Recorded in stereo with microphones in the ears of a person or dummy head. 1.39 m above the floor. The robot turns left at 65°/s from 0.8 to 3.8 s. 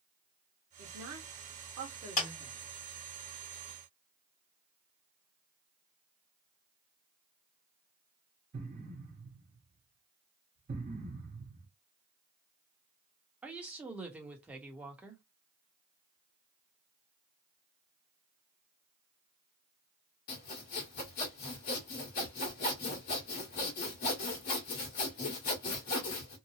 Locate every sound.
0.8 s a woman speaking: 70° right (ahead or behind), 1.0 m; by 2.6 s 5° left (ahead or behind), 1.0 m
2.2 s a clap: 40° left (ahead or behind), 1.3 m; by 2.3 s 50° left (ahead or behind), 1.3 m
8.5 s an explosion: 40° right (ahead or behind), 1.0 m
13.4 s a woman speaking: 10° right (ahead or behind), 1.0 m
20.3 s sawing: 50° left (ahead or behind), 1.6 m